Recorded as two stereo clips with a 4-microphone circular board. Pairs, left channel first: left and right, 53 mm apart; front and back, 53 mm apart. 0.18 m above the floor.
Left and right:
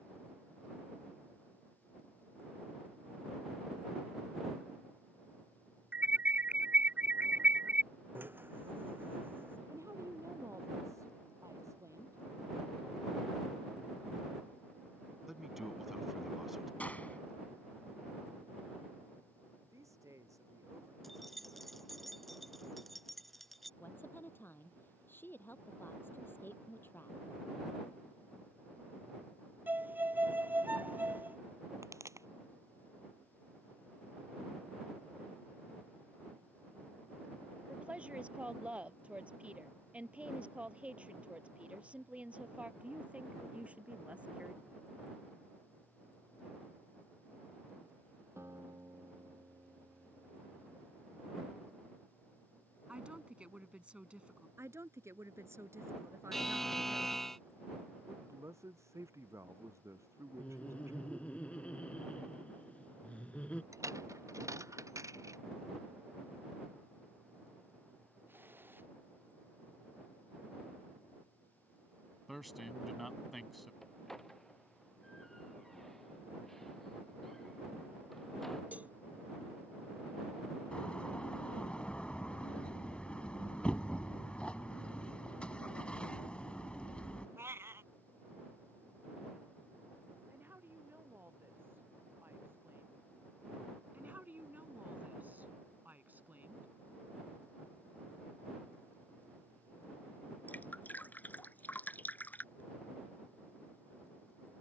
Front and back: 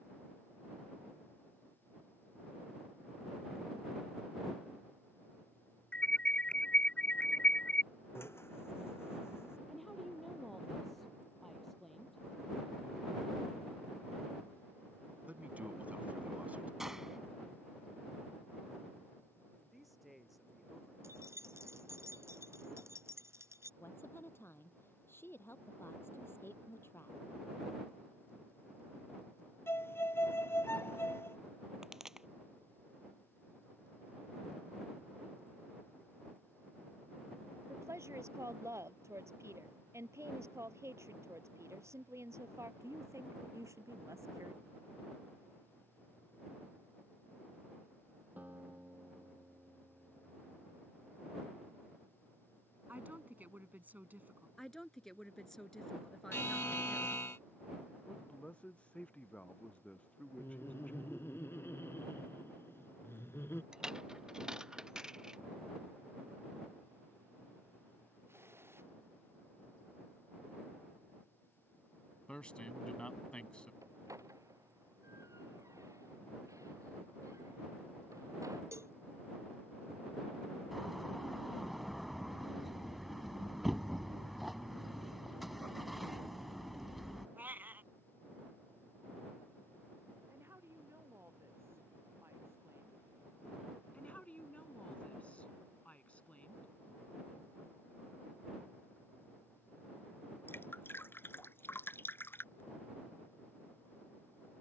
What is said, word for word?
Let me do it without further lawsuit. These days will be over. Once upon a time, she had helped the fox to escape from a trap. For pleasure is called love towards Peter, and pain is called hatred towards Peter, simply insofar. Do you think that you should be massacred? I don't think it would have been so difficult. I don't think it would have been so difficult if I had not been killed. What blessed safety valve was this through which he Thurston did not think so. And how do you know all this? I exclaimed. And how do you know all this? I exclaimed.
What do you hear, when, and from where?
5.9 s an alarm: 50° right
8.2 s a drill: 40° right
9.7 s a woman speaking: 85° right
15.3 s a man speaking: 170° right
16.8 s a gunshot: 105° left
19.6 s a man speaking: 90° right
21.0 s keys jangling: 175° left
23.8 s a woman speaking: 45° left
29.7 s a violin: 40° right
31.8 s a pop: 100° right
37.7 s a woman speaking: 155° right
42.8 s a woman speaking: 155° right
48.4 s a guitar: 120° right
52.9 s a woman speaking: 145° right
54.6 s a woman speaking: 80° right
56.3 s a buzzer: 5° left
58.1 s a man speaking: 65° right
60.4 s laughter: 30° left
63.7 s a dropped coin: 100° right
68.3 s a hiss: 140° right
72.3 s a man speaking: 5° left
73.8 s a door slam: 175° left
78.7 s a cowbell: 150° right
80.7 s a door slam: 95° left
87.4 s a cat meowing: 125° right
90.3 s a woman speaking: 140° right
93.9 s a woman speaking: 55° right
100.5 s dripping: 40° left